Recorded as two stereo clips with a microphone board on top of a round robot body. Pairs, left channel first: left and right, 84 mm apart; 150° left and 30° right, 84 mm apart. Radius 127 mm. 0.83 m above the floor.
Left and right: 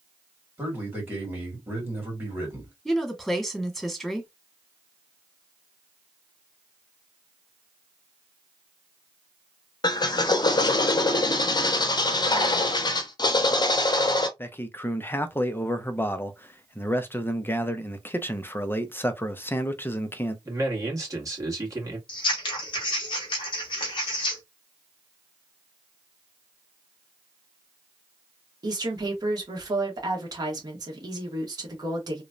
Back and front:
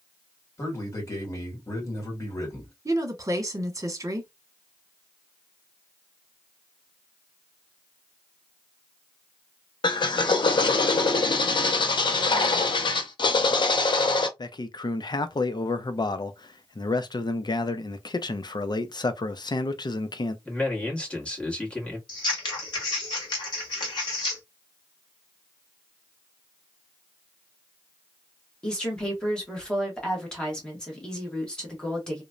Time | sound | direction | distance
0.6 | a man speaking | 155° right | 1.8 m
2.9 | a woman speaking | 5° left | 1.4 m
9.8 | a drill | 125° left | 0.6 m
14.4 | a man speaking | 150° left | 0.6 m
20.4 | a man speaking | 135° right | 1.5 m
22.1 | scissors | 115° left | 0.6 m
28.6 | a woman speaking | 130° right | 1.2 m